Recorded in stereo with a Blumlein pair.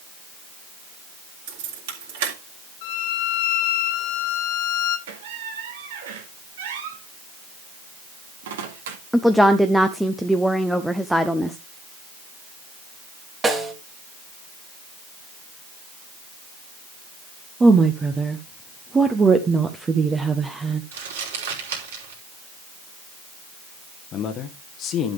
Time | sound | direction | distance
1.5 | keys jangling | 55° right | 3 m
2.8 | a violin | 45° left | 1.3 m
5.1 | a squeak | 60° right | 2 m
9.1 | a woman speaking | straight ahead | 0.7 m
13.4 | a snare drum | 15° right | 2 m
17.6 | a woman speaking | 15° right | 1.0 m
20.9 | crumpling | 60° right | 3 m
24.1 | a man speaking | 30° left | 1.2 m